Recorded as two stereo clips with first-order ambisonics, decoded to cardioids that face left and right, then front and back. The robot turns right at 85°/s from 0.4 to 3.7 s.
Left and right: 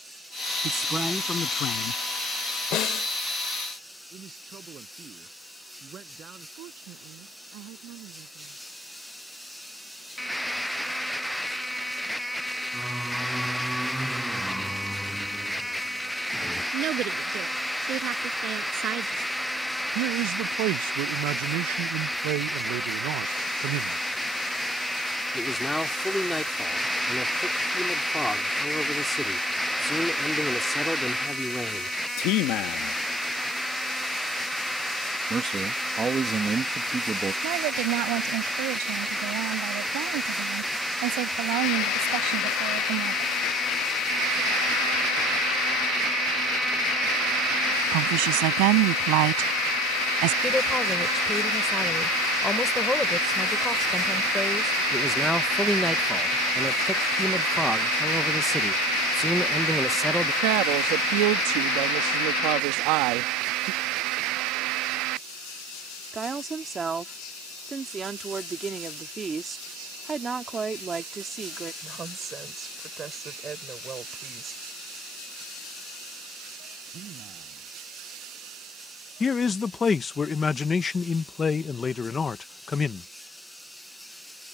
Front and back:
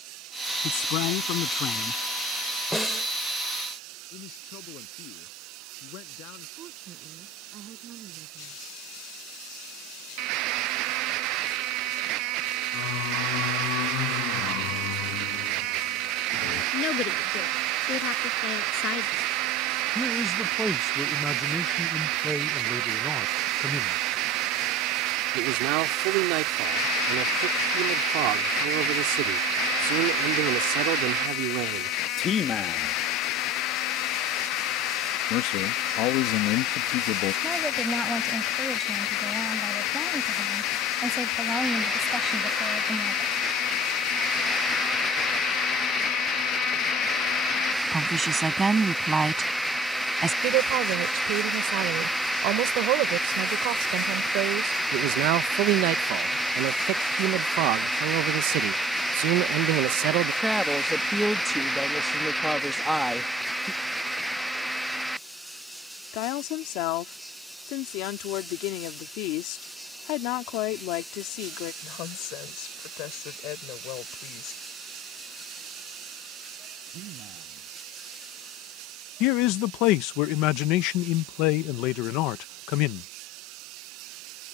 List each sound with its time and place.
0.6 s a man speaking: 40° right; by 2.0 s 80° left
2.7 s a snare drum: 80° left; by 3.1 s 115° left
4.1 s a man speaking: 30° right
6.6 s a woman speaking: 125° right
12.7 s singing: 5° right
16.7 s a woman speaking: 45° right
19.9 s a man speaking: 90° right
25.3 s a man speaking: straight behind
32.2 s a man speaking: 60° left
35.3 s a man speaking: 20° right
37.4 s a woman speaking: 90° right
47.9 s a woman speaking: 100° right
50.4 s a woman speaking: 175° left
54.9 s a man speaking: 175° right
60.4 s a woman speaking: 90° right
66.1 s a woman speaking: 20° right
71.8 s a woman speaking: 25° right
76.9 s a man speaking: 140° right
79.2 s a man speaking: 15° left